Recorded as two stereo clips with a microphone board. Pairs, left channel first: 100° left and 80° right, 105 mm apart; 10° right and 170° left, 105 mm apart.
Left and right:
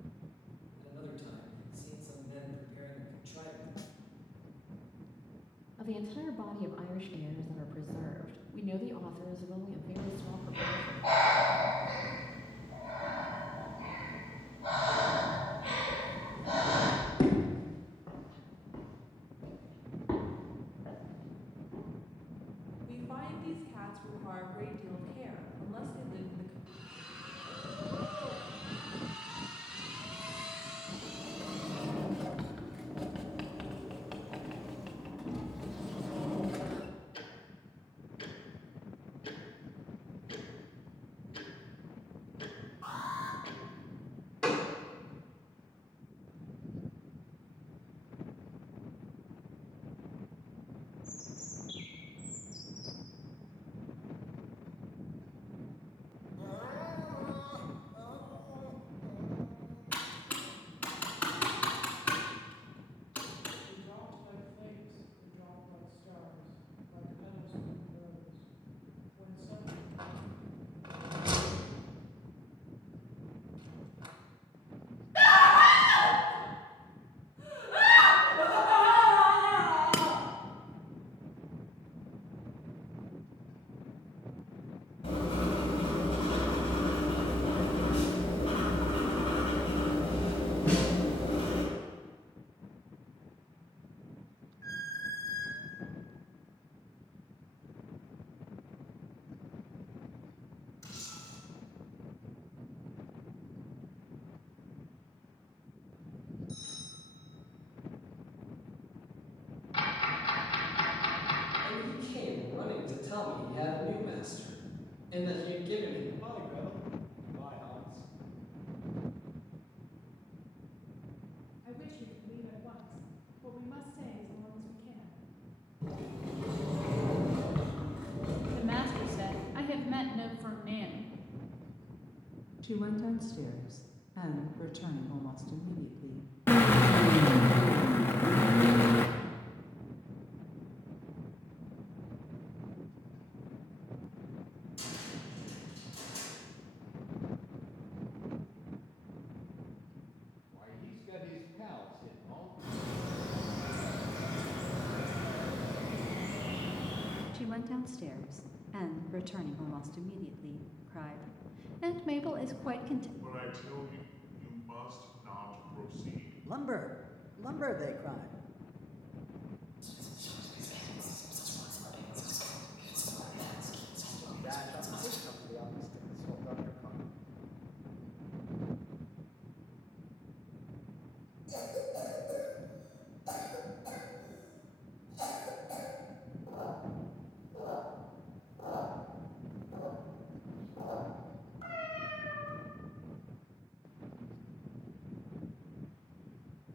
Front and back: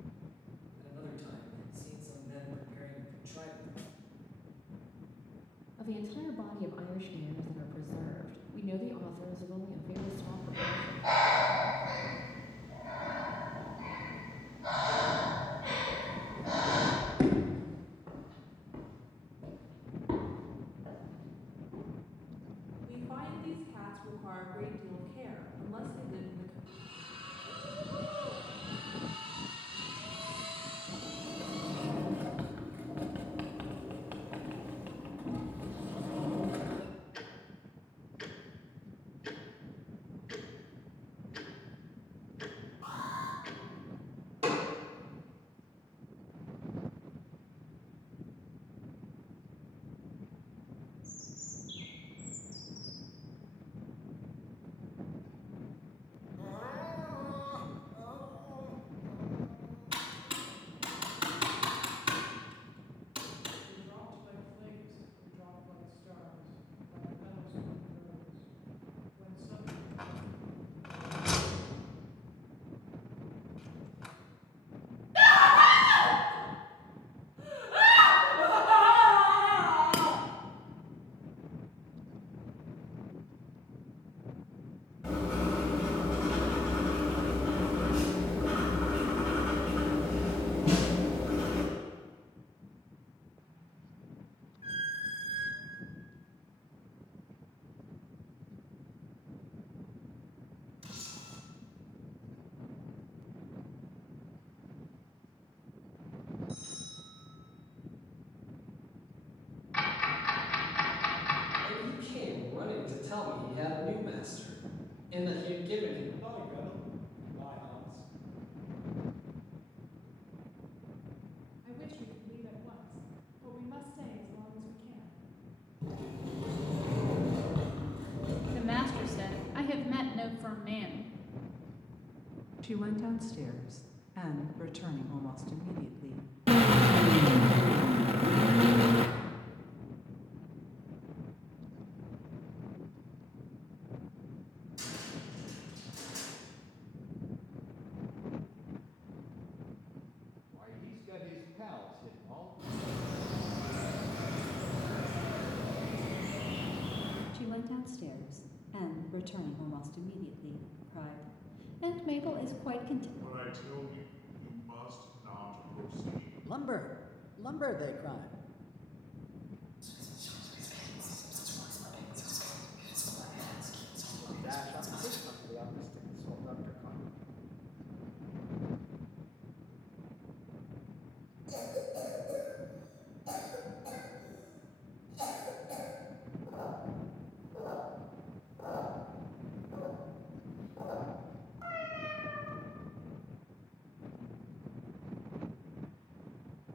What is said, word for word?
At another time, seen some men preparing a contrivance. Of the entire body of Irish airs that are preserved, we know the author is only a very small proportion. We find these cats require a great deal of care, unless they live in the tell me he had a new master, and that he had given him. Bye, Gretel. Bye, Hans. I wish we could leave at once, but we must stay as long as we can. The master said, I have met no firm man. She went downstairs, and, returning almost immediately, She went downstairs, and, returning almost immediately, cried, And Mabel is quite content. What I tell you, you must not proceed. Lumber! Lumber, they cried. Dash up the seat of the office to consult Doctor Carter.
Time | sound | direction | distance
0.8 | a man speaking | 105° left | 3 m
3.8 | a snare drum | 55° left | 0.5 m
5.8 | a woman speaking | 30° left | 0.7 m
9.9 | breathing | 120° left | 3.5 m
15.9 | footsteps | 105° left | 1.5 m
22.9 | a woman speaking | 175° right | 1.4 m
26.7 | a splash | 160° right | 0.8 m
30.9 | a sliding door | 165° right | 0.7 m
37.1 | ticking | 75° left | 0.9 m
42.8 | an alarm | 165° left | 3 m
44.4 | a gunshot | straight behind | 1.7 m
51.0 | a bird | 160° right | 1.5 m
56.4 | crying | 60° left | 1.0 m
59.9 | typing on a keyboard | 170° left | 1.5 m
63.7 | a woman speaking | 120° left | 4 m
69.7 | a rattle | 100° right | 0.8 m
75.2 | a scream | 165° left | 2 m
79.9 | breaking glass | 45° left | 0.8 m
85.0 | writing | 85° left | 2.5 m
90.7 | a snare drum | 170° left | 3.5 m
94.6 | a squeak | 150° left | 0.5 m
100.8 | a camera shutter | 155° left | 2 m
106.5 | a bell | 155° left | 4 m
109.7 | ticking | 70° left | 1.9 m
111.6 | a man speaking | 145° left | 4 m
116.1 | a man speaking | 175° left | 3 m
121.6 | a woman speaking | 150° left | 1.3 m
125.8 | a sliding door | 160° right | 2.5 m
128.5 | a woman speaking | 105° right | 0.6 m
132.6 | a woman speaking | 80° left | 0.9 m
136.5 | a drill | 165° left | 0.6 m
144.8 | a cupboard door | 120° left | 3 m
150.5 | a man speaking | 130° left | 0.8 m
152.6 | a bird | 160° left | 2 m
157.3 | a woman speaking | 5° left | 0.7 m
163.2 | a woman speaking | 160° right | 2 m
166.5 | a man speaking | 30° right | 0.6 m
169.8 | whispering | 125° left | 2.5 m
174.2 | a man speaking | 155° left | 1.2 m
181.5 | a cough | 145° left | 4 m
186.5 | a squeak | 95° left | 2.5 m
191.6 | a cat meowing | 115° left | 2.5 m